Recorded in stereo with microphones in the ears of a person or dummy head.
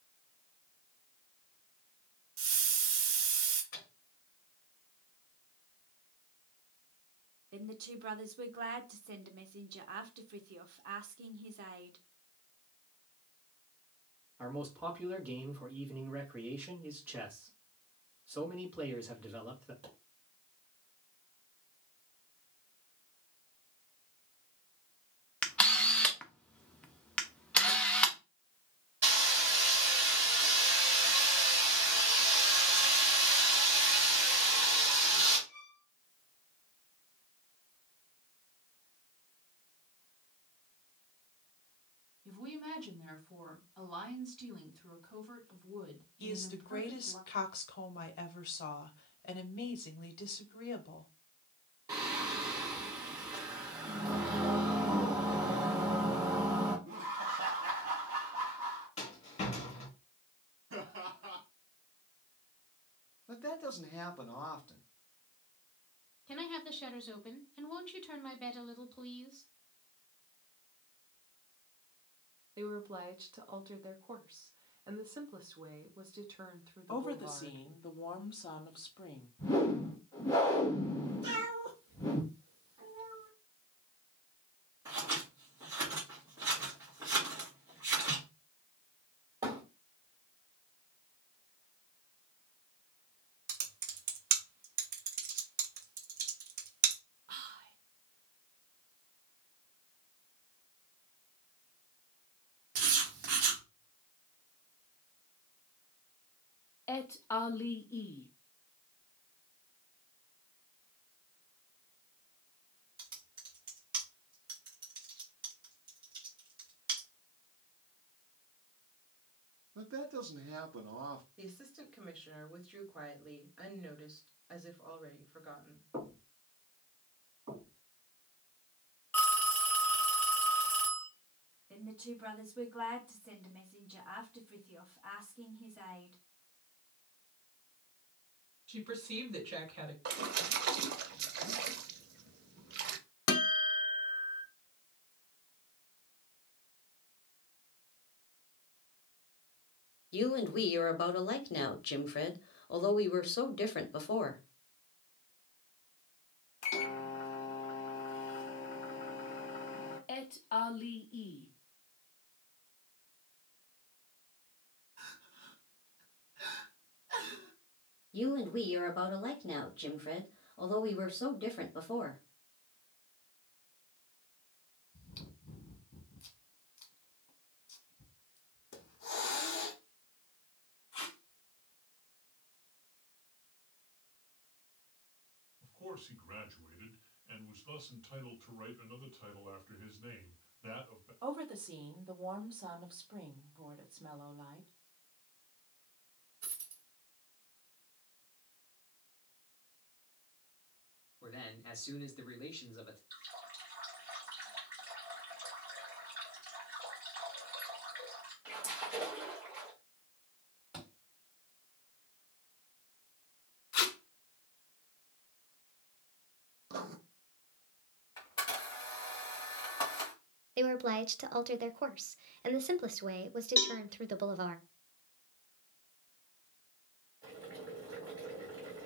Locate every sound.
2.4 s a hiss: 75° right (ahead or behind), 0.9 m
3.7 s a microwave: 50° left (ahead or behind), 1.0 m
7.5 s a woman speaking: 55° right (ahead or behind), 0.6 m
14.4 s a man speaking: 10° right (ahead or behind), 1.2 m
19.8 s a pop: 35° right (ahead or behind), 1.9 m
25.4 s a camera shutter: 5° left (ahead or behind), 0.5 m
29.0 s hammering: 15° right (ahead or behind), 1.9 m
35.5 s a violin: 45° left (ahead or behind), 1.1 m
42.2 s a woman speaking: centre (ahead or behind), 1.7 m
46.2 s a woman speaking: 60° left (ahead or behind), 0.8 m
51.9 s singing: 20° right (ahead or behind), 0.8 m
56.9 s laughter: 45° right (ahead or behind), 1.0 m
59.0 s a rattle: 40° left (ahead or behind), 1.1 m
60.7 s laughter: 65° right (ahead or behind), 1.3 m
63.3 s a man speaking: 10° left (ahead or behind), 1.0 m
66.3 s a woman speaking: 5° left (ahead or behind), 1.1 m
72.6 s a woman speaking: 25° right (ahead or behind), 0.8 m
76.9 s a woman speaking: 30° left (ahead or behind), 0.7 m
79.4 s a whoosh: 20° left (ahead or behind), 2 m
81.2 s a cat meowing: 25° right (ahead or behind), 1.3 m
84.8 s scissors: 20° right (ahead or behind), 1.3 m
89.4 s a thud: 20° right (ahead or behind), 1.9 m
93.5 s typing on a keyboard: 50° right (ahead or behind), 0.6 m
97.3 s whispering: 60° right (ahead or behind), 0.6 m
102.8 s writing: 45° right (ahead or behind), 0.9 m
106.9 s a woman speaking: 15° left (ahead or behind), 0.6 m
113.0 s typing on a keyboard: 25° right (ahead or behind), 0.7 m
119.8 s a man speaking: 80° right, 0.6 m
121.4 s a woman speaking: 5° right (ahead or behind), 1.5 m
125.9 s knocking: 20° right (ahead or behind), 1.4 m
127.5 s knocking: 35° right (ahead or behind), 2 m
129.1 s a phone ringing: 10° left (ahead or behind), 1.0 m
131.7 s a woman speaking: 10° right (ahead or behind), 1.7 m
138.7 s a woman speaking: 35° right (ahead or behind), 2.0 m
140.1 s a splash: 60° right (ahead or behind), 0.6 m
143.3 s a guitar: 80° left, 0.8 m
150.1 s a woman speaking: 65° left (ahead or behind), 0.7 m
156.6 s a microwave: 50° left (ahead or behind), 0.6 m
160.1 s a woman speaking: 45° left (ahead or behind), 0.6 m
165.0 s crying: 50° right (ahead or behind), 1.5 m
168.1 s a woman speaking: 30° left (ahead or behind), 1.3 m
174.9 s chewing: 55° left (ahead or behind), 1.0 m
178.7 s a hiss: 65° left (ahead or behind), 0.8 m
180.9 s tape being pulled: 35° left (ahead or behind), 1.0 m
185.6 s a man speaking: 35° right (ahead or behind), 1.9 m
191.2 s a woman speaking: 25° right (ahead or behind), 0.6 m
196.4 s a dropped coin: 25° right (ahead or behind), 1.8 m
201.2 s a man speaking: 30° left (ahead or behind), 1.6 m
203.1 s a running tap: 20° right (ahead or behind), 1.7 m
208.4 s a splash: 10° right (ahead or behind), 1.1 m
210.7 s a thud: 5° right (ahead or behind), 1.9 m
213.7 s tape being pulled: 65° left (ahead or behind), 0.6 m
216.7 s writing: 55° right (ahead or behind), 0.7 m
218.2 s a camera shutter: 25° left (ahead or behind), 1.5 m
220.6 s a woman speaking: 50° right (ahead or behind), 0.5 m
223.6 s a cowbell: 10° left (ahead or behind), 0.6 m
227.2 s boiling: 25° right (ahead or behind), 2 m